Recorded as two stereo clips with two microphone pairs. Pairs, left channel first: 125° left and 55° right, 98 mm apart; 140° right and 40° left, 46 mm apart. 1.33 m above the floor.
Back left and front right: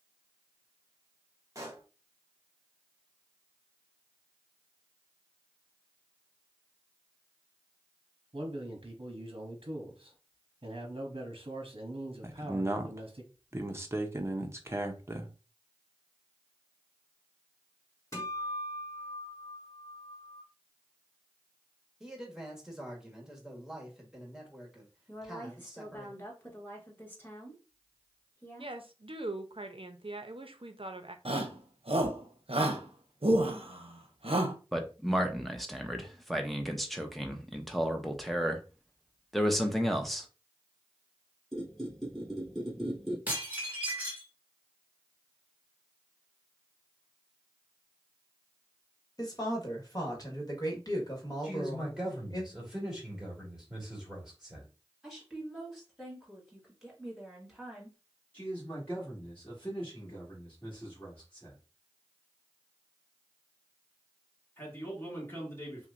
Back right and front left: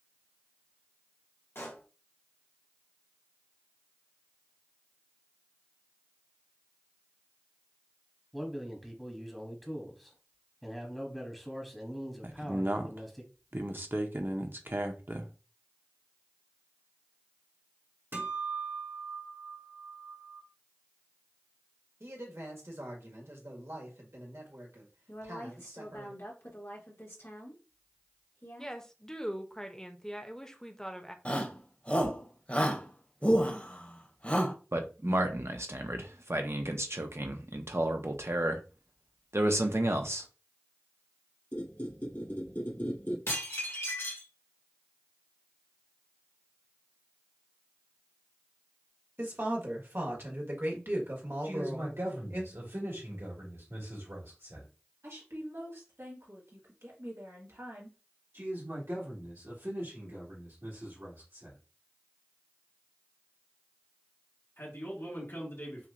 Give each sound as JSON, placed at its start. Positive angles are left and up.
{"t": 1.6, "sound": "a pop", "azimuth_deg": -115, "distance_m": 1.1}
{"t": 8.3, "sound": "a man speaking", "azimuth_deg": -50, "distance_m": 0.8}
{"t": 12.2, "sound": "a man speaking", "azimuth_deg": 5, "distance_m": 0.6}
{"t": 18.1, "sound": "a guitar", "azimuth_deg": 70, "distance_m": 2.5}
{"t": 22.0, "sound": "a man speaking", "azimuth_deg": 30, "distance_m": 1.3}
{"t": 25.1, "sound": "a woman speaking", "azimuth_deg": -165, "distance_m": 1.2}
{"t": 28.6, "sound": "a woman speaking", "azimuth_deg": -65, "distance_m": 0.6}
{"t": 31.2, "sound": "a shout", "azimuth_deg": -75, "distance_m": 0.7}
{"t": 34.7, "sound": "a man speaking", "azimuth_deg": 35, "distance_m": 0.7}
{"t": 41.5, "sound": "a squeak", "azimuth_deg": -150, "distance_m": 1.9}
{"t": 43.3, "sound": "dishes clattering", "azimuth_deg": -125, "distance_m": 1.6}
{"t": 49.2, "sound": "a woman speaking", "azimuth_deg": 75, "distance_m": 1.4}
{"t": 51.4, "sound": "a man speaking", "azimuth_deg": 30, "distance_m": 2.5}
{"t": 55.0, "sound": "a woman speaking", "azimuth_deg": 35, "distance_m": 2.0}
{"t": 58.3, "sound": "a man speaking", "azimuth_deg": 55, "distance_m": 1.9}
{"t": 64.6, "sound": "a man speaking", "azimuth_deg": -170, "distance_m": 1.8}